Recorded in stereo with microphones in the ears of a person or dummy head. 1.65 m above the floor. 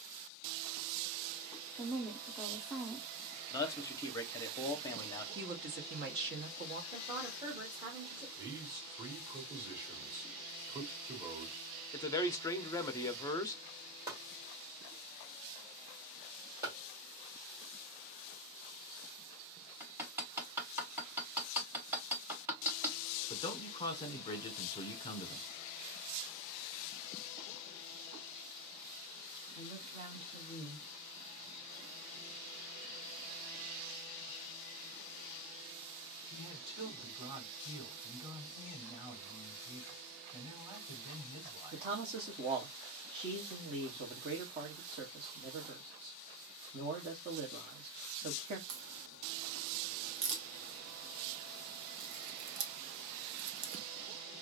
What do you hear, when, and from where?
1.8 s a woman speaking: 10° left (ahead or behind), 0.8 m
3.5 s a man speaking: 20° left (ahead or behind), 0.8 m
5.3 s a woman speaking: 55° right (ahead or behind), 1.0 m
6.9 s a woman speaking: 15° right (ahead or behind), 1.5 m
8.4 s a man speaking: 15° right (ahead or behind), 2 m
11.9 s a man speaking: 20° left (ahead or behind), 0.5 m
14.1 s chopping: 15° right (ahead or behind), 1.9 m
19.8 s hammering: 15° right (ahead or behind), 1.1 m
23.3 s a man speaking: 30° left (ahead or behind), 1.1 m
29.6 s a woman speaking: 30° right (ahead or behind), 2.5 m
36.3 s a man speaking: 25° right (ahead or behind), 2.5 m
41.7 s a man speaking: 30° right (ahead or behind), 0.7 m
48.7 s a crack: 70° right (ahead or behind), 1.0 m